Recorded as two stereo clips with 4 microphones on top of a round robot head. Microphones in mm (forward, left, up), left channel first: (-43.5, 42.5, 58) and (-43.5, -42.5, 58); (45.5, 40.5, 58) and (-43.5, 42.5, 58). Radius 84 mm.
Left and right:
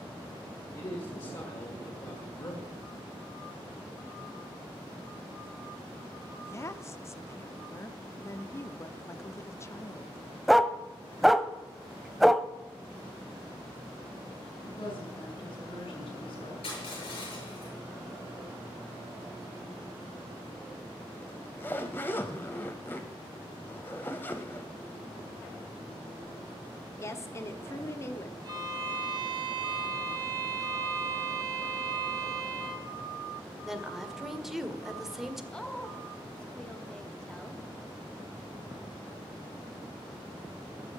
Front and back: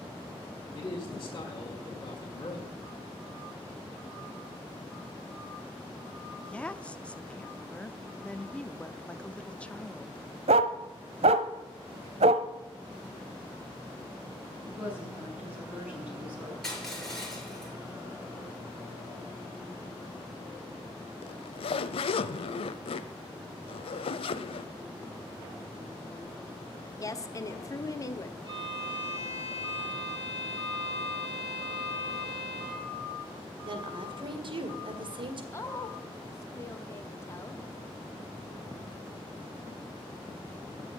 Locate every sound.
0.7 s a man speaking: 50° left, 2 m
6.4 s a woman speaking: 65° left, 0.8 m
10.5 s a dog barking: straight behind, 0.7 m
14.6 s a woman speaking: 105° left, 6.5 m
16.6 s crushing: 85° left, 7.5 m
21.2 s a zipper: 15° left, 0.6 m
27.0 s a woman speaking: 40° left, 1.1 m
28.4 s a violin: 130° right, 5 m
33.6 s a woman speaking: 175° right, 1.8 m
35.5 s a woman speaking: 20° left, 1.2 m